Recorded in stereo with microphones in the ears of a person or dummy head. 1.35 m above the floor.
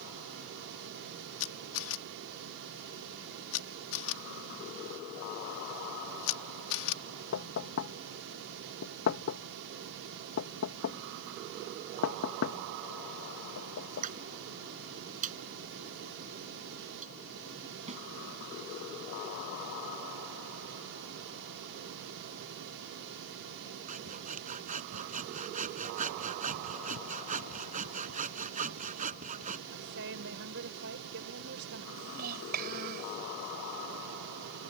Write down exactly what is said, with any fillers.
Say, in the hunger to fight, give me your stomach.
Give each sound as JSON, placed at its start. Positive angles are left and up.
{"t": 1.4, "sound": "a camera shutter", "side_deg": 75}
{"t": 7.3, "sound": "knocking", "side_deg": 70}
{"t": 13.9, "sound": "a pop", "side_deg": -45}
{"t": 17.9, "sound": "a snare drum", "side_deg": -35}
{"t": 23.9, "sound": "sawing", "side_deg": -40}
{"t": 29.7, "sound": "a woman speaking", "side_deg": -70}
{"t": 32.0, "sound": "a child speaking", "side_deg": -55}